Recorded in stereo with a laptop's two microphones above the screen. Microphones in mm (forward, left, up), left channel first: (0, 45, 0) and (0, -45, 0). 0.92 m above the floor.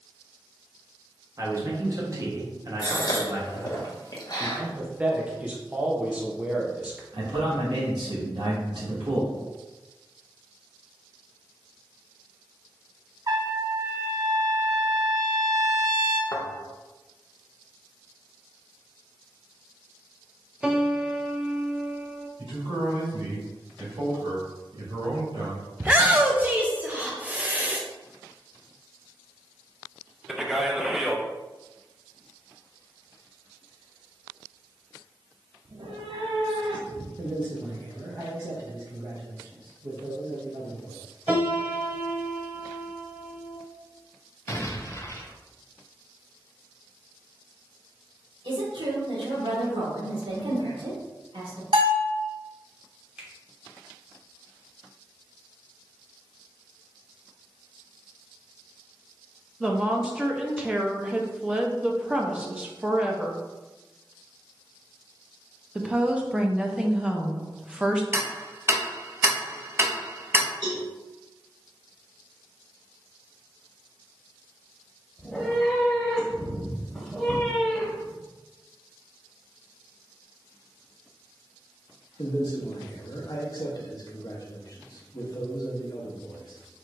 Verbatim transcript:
I was making some tea, and I thought like, the empathetic is always aware of this. I put on my bathing suit and dived into the pool. He took her on his knee and told her in her own tongue, "Oh, please stop!" Hit the guy in the field. This is my neighbor. I accepted his congratulations. With those words, I love you. Is it true that your brother Roland has been converted? Asked the The monster in terror had fled the premises forever. Suppose bring nothing home. First, convinced my neighbor, I accepted his congratulations with those of the other boys.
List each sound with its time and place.
1.4 s a man speaking: 40° right (ahead or behind), 1.6 m
2.8 s a gasp: 45° left (ahead or behind), 1.0 m
4.4 s a man speaking: 15° right (ahead or behind), 1.1 m
7.1 s a man speaking: 65° right (ahead or behind), 1.7 m
13.3 s a trumpet: 40° right (ahead or behind), 0.7 m
16.3 s a thud: 35° left (ahead or behind), 0.7 m
20.6 s a piano: 10° right (ahead or behind), 0.7 m
22.4 s a man speaking: 60° right (ahead or behind), 1.7 m
25.8 s a shout: 20° right (ahead or behind), 0.5 m
30.3 s a man speaking: 5° right (ahead or behind), 0.7 m
35.6 s a cat meowing: 70° right (ahead or behind), 0.7 m
37.2 s a man speaking: 45° right (ahead or behind), 1.0 m
41.3 s a piano: 20° right (ahead or behind), 0.9 m
44.5 s an explosion: 30° left (ahead or behind), 0.6 m
48.5 s a woman speaking: 70° right (ahead or behind), 2 m
51.7 s a bell: 85° right, 1.6 m
53.2 s a finger snap: 15° right (ahead or behind), 1.5 m
59.6 s a woman speaking: 10° right (ahead or behind), 0.6 m
65.8 s a woman speaking: 15° right (ahead or behind), 0.6 m
68.1 s ticking: 30° right (ahead or behind), 0.8 m
70.6 s a cowbell: 55° right (ahead or behind), 1.5 m
75.2 s a cat meowing: 5° left (ahead or behind), 1.0 m
82.2 s a man speaking: 45° left (ahead or behind), 0.9 m